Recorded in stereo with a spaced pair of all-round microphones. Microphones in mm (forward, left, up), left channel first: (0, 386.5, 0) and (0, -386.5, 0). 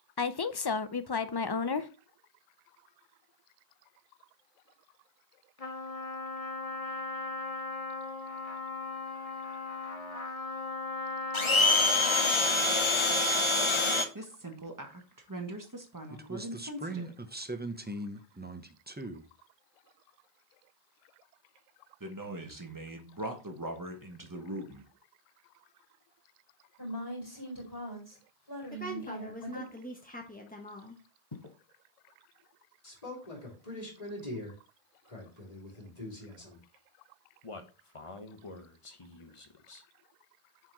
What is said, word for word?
"I think so," replied my owner. This simple act renders the spinal cord insensitive. It was the spring of seventeen ninety-two. The noise he made brought the robber into the room. Her mind seemed to pause. The grandfather was not the least happy of them all. "Spoke like a British grenadier," cried Billy with enthusiasm. "What fine words he uses."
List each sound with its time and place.
0.2 s a woman speaking: 35° left (ahead or behind), 0.5 m
5.6 s a trumpet: 50° left (ahead or behind), 1.1 m
11.3 s a blender: 40° left (ahead or behind), 1.0 m
14.2 s a woman speaking: 25° right (ahead or behind), 1.5 m
16.1 s a man speaking: 15° right (ahead or behind), 0.6 m
22.0 s a man speaking: 25° right (ahead or behind), 1.3 m
26.8 s a woman speaking: 30° left (ahead or behind), 3.5 m
28.7 s a woman speaking: 10° left (ahead or behind), 1.1 m
31.3 s footsteps: 40° left (ahead or behind), 2.0 m
32.8 s a man speaking: 55° left (ahead or behind), 3 m
37.4 s a man speaking: 40° left (ahead or behind), 1.0 m